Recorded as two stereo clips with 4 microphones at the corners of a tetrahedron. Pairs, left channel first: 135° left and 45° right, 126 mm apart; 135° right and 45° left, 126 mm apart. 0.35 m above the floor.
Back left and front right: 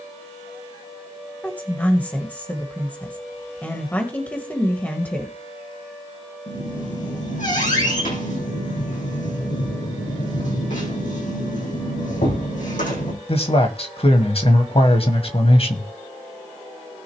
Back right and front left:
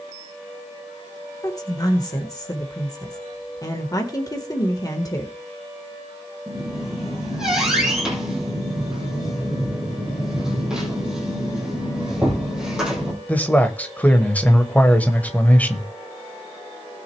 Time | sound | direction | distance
1.4 | a woman speaking | 160° right | 1.6 m
6.5 | a squeak | 130° left | 4.5 m
13.3 | a man speaking | 150° left | 1.7 m